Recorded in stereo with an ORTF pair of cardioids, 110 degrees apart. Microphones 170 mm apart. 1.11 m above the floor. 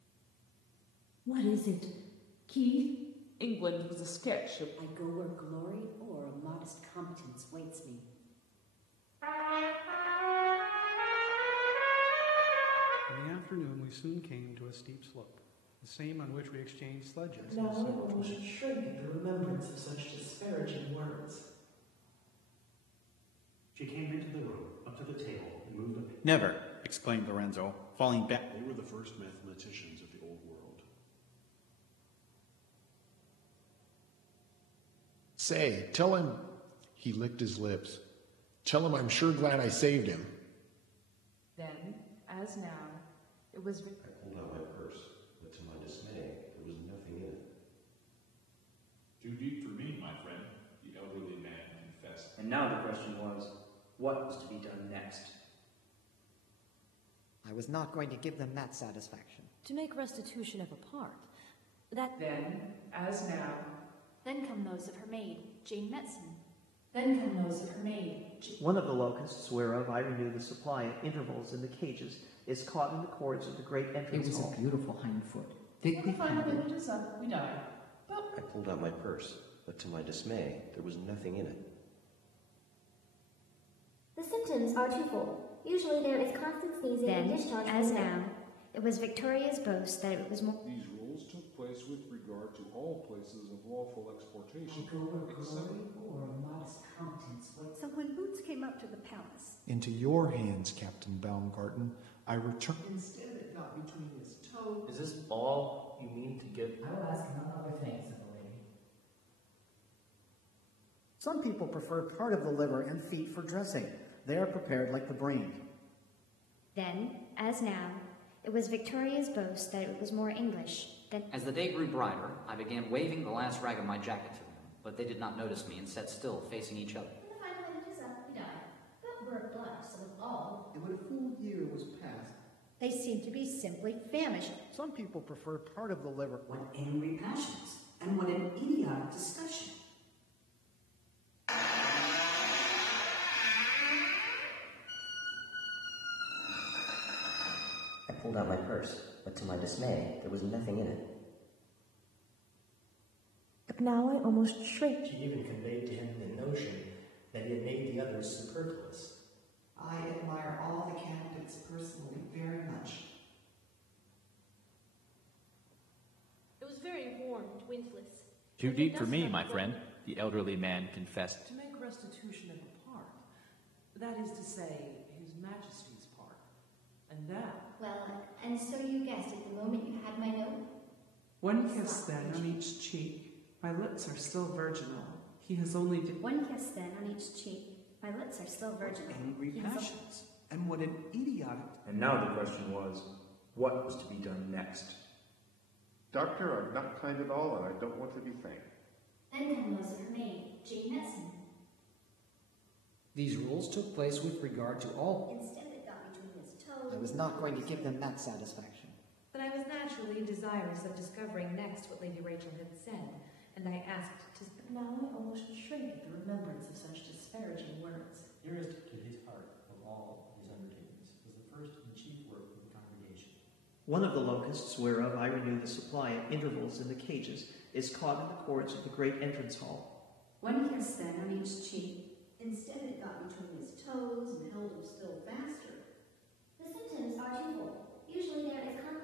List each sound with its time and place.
1.3 s a woman speaking: 65° left, 1.0 m
3.4 s a woman speaking: 20° left, 0.9 m
4.8 s a woman speaking: 40° right, 1.8 m
9.2 s a trumpet: 70° right, 1.8 m
13.1 s a man speaking: 65° left, 0.6 m
17.4 s a woman speaking: 65° right, 4.5 m
23.8 s a man speaking: 55° right, 3 m
26.2 s a man speaking: 50° left, 0.5 m
28.5 s a man speaking: 45° right, 1.2 m
35.4 s a man speaking: 40° right, 0.5 m
41.6 s a woman speaking: 25° right, 1.0 m
44.0 s a man speaking: 55° right, 4 m
49.2 s a man speaking: 65° right, 3 m
52.4 s a man speaking: 55° right, 2.5 m
57.4 s a man speaking: 60° left, 0.5 m
59.6 s a woman speaking: 30° right, 0.5 m
62.2 s a woman speaking: 70° right, 2.5 m
64.2 s a woman speaking: straight ahead, 1.2 m
66.9 s a woman speaking: 50° right, 3 m
68.6 s a man speaking: 10° right, 0.7 m
74.1 s a woman speaking: 50° left, 0.8 m
75.9 s a woman speaking: 35° right, 2 m
78.3 s a man speaking: 55° right, 0.9 m
84.2 s a woman speaking: 10° left, 1.2 m
87.1 s a woman speaking: 60° left, 0.7 m
90.6 s a man speaking: 20° right, 1.0 m
94.7 s a woman speaking: 50° right, 3.5 m
97.8 s a woman speaking: 10° right, 1.2 m
99.7 s a man speaking: 50° right, 0.6 m
102.8 s a woman speaking: 40° right, 3 m
104.9 s a man speaking: 15° right, 1.4 m
106.8 s a man speaking: 55° right, 4.5 m
111.2 s a man speaking: 15° left, 0.8 m
116.8 s a woman speaking: 50° left, 0.9 m
121.3 s a man speaking: straight ahead, 1.2 m
127.2 s a woman speaking: 60° right, 4.5 m
130.7 s a man speaking: 65° right, 2.5 m
132.8 s a woman speaking: 65° right, 1.0 m
134.7 s a man speaking: 5° left, 0.5 m
136.5 s a man speaking: 60° right, 3 m
141.5 s a squeak: 15° left, 1.3 m
148.1 s a man speaking: 15° left, 1.3 m
153.7 s a woman speaking: 15° right, 0.6 m
155.0 s a man speaking: 40° right, 2.5 m
159.8 s a woman speaking: 50° right, 4 m
166.6 s a woman speaking: 5° right, 1.4 m
168.6 s a man speaking: 10° right, 0.5 m
171.4 s a woman speaking: 70° right, 1.4 m
177.8 s a woman speaking: 45° right, 2.5 m
181.4 s a woman speaking: 60° right, 1.3 m
186.2 s a woman speaking: 30° right, 1.5 m
188.8 s a man speaking: 55° left, 1.0 m
191.9 s a man speaking: 15° right, 1.4 m
196.1 s a man speaking: 20° right, 1.2 m
199.3 s a woman speaking: 55° right, 5 m
203.2 s a man speaking: 65° right, 0.9 m
205.3 s a woman speaking: 40° right, 2.5 m
206.9 s a man speaking: 30° right, 1.0 m
209.3 s a woman speaking: 60° left, 1.5 m
214.6 s a woman speaking: 70° right, 2.5 m
218.4 s a man speaking: 45° right, 3 m
223.9 s a man speaking: 55° left, 0.9 m
230.4 s a woman speaking: 65° right, 2.5 m
232.4 s a woman speaking: 65° right, 3 m
236.6 s a woman speaking: 50° right, 4 m